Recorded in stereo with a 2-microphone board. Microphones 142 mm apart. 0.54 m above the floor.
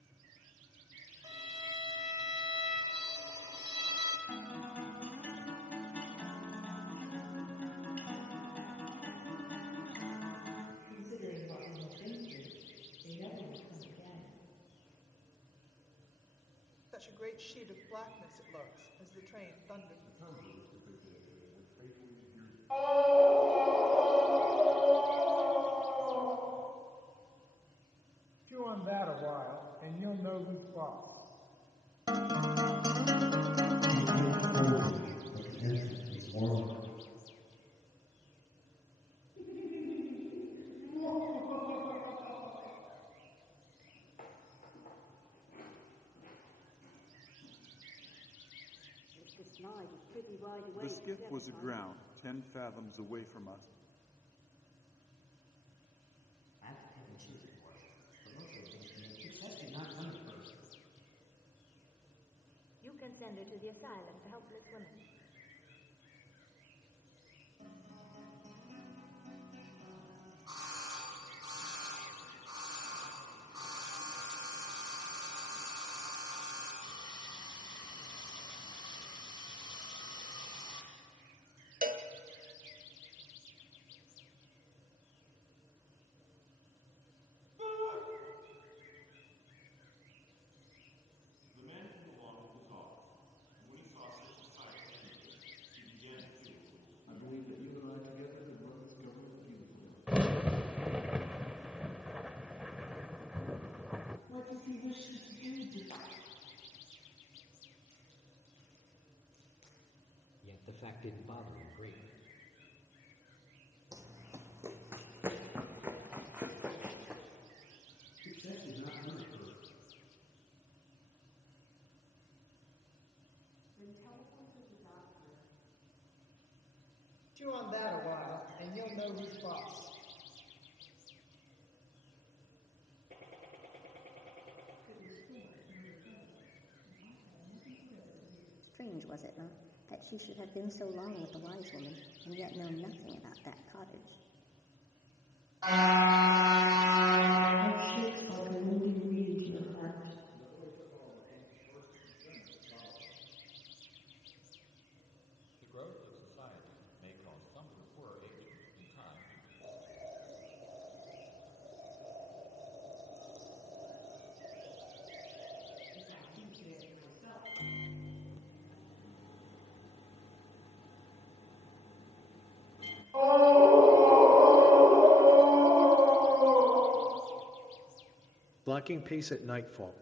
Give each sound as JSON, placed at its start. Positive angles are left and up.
{"t": 1.2, "sound": "a violin", "side_deg": -35, "distance_m": 1.4}
{"t": 4.3, "sound": "a guitar", "side_deg": 10, "distance_m": 3.0}
{"t": 10.7, "sound": "a woman speaking", "side_deg": 60, "distance_m": 7.5}
{"t": 16.9, "sound": "a woman speaking", "side_deg": -5, "distance_m": 1.7}
{"t": 20.1, "sound": "a man speaking", "side_deg": -25, "distance_m": 3.0}
{"t": 22.7, "sound": "a scream", "side_deg": 0, "distance_m": 2.5}
{"t": 28.5, "sound": "a woman speaking", "side_deg": -20, "distance_m": 1.9}
{"t": 32.1, "sound": "a guitar", "side_deg": -30, "distance_m": 1.1}
{"t": 33.9, "sound": "a man speaking", "side_deg": 60, "distance_m": 8.5}
{"t": 39.4, "sound": "laughter", "side_deg": 60, "distance_m": 9.0}
{"t": 43.8, "sound": "footsteps", "side_deg": 70, "distance_m": 2.5}
{"t": 49.2, "sound": "a woman speaking", "side_deg": 15, "distance_m": 1.2}
{"t": 50.7, "sound": "a man speaking", "side_deg": 20, "distance_m": 0.7}
{"t": 56.6, "sound": "a man speaking", "side_deg": 70, "distance_m": 5.0}
{"t": 59.2, "sound": "a man speaking", "side_deg": -40, "distance_m": 4.5}
{"t": 62.8, "sound": "a woman speaking", "side_deg": 15, "distance_m": 1.7}
{"t": 67.6, "sound": "a guitar", "side_deg": -55, "distance_m": 4.5}
{"t": 70.5, "sound": "a doorbell", "side_deg": -25, "distance_m": 6.0}
{"t": 76.8, "sound": "sawing", "side_deg": 30, "distance_m": 3.0}
{"t": 81.8, "sound": "a cowbell", "side_deg": -85, "distance_m": 1.1}
{"t": 87.6, "sound": "a shout", "side_deg": -55, "distance_m": 4.0}
{"t": 91.5, "sound": "a man speaking", "side_deg": -50, "distance_m": 5.5}
{"t": 97.1, "sound": "a man speaking", "side_deg": 65, "distance_m": 5.5}
{"t": 100.1, "sound": "a crack", "side_deg": -10, "distance_m": 0.6}
{"t": 104.3, "sound": "a woman speaking", "side_deg": 45, "distance_m": 5.5}
{"t": 105.9, "sound": "frying", "side_deg": 55, "distance_m": 7.5}
{"t": 110.4, "sound": "a man speaking", "side_deg": 50, "distance_m": 2.0}
{"t": 113.9, "sound": "running footsteps", "side_deg": -25, "distance_m": 1.4}
{"t": 118.2, "sound": "a man speaking", "side_deg": 80, "distance_m": 5.5}
{"t": 123.8, "sound": "a woman speaking", "side_deg": 25, "distance_m": 5.5}
{"t": 127.4, "sound": "a woman speaking", "side_deg": 65, "distance_m": 2.5}
{"t": 133.1, "sound": "a gunshot", "side_deg": -75, "distance_m": 2.5}
{"t": 134.9, "sound": "a woman speaking", "side_deg": -80, "distance_m": 5.5}
{"t": 138.6, "sound": "a woman speaking", "side_deg": 20, "distance_m": 1.1}
{"t": 145.6, "sound": "a car horn", "side_deg": -30, "distance_m": 10.0}
{"t": 147.6, "sound": "a woman speaking", "side_deg": 75, "distance_m": 3.5}
{"t": 150.3, "sound": "a man speaking", "side_deg": 60, "distance_m": 9.5}
{"t": 155.6, "sound": "a man speaking", "side_deg": 50, "distance_m": 3.0}
{"t": 159.6, "sound": "boiling", "side_deg": -50, "distance_m": 8.0}
{"t": 165.9, "sound": "a woman speaking", "side_deg": 75, "distance_m": 7.0}
{"t": 167.4, "sound": "a microwave", "side_deg": 45, "distance_m": 0.9}
{"t": 173.1, "sound": "a scream", "side_deg": -25, "distance_m": 1.7}
{"t": 178.7, "sound": "a man speaking", "side_deg": 5, "distance_m": 0.7}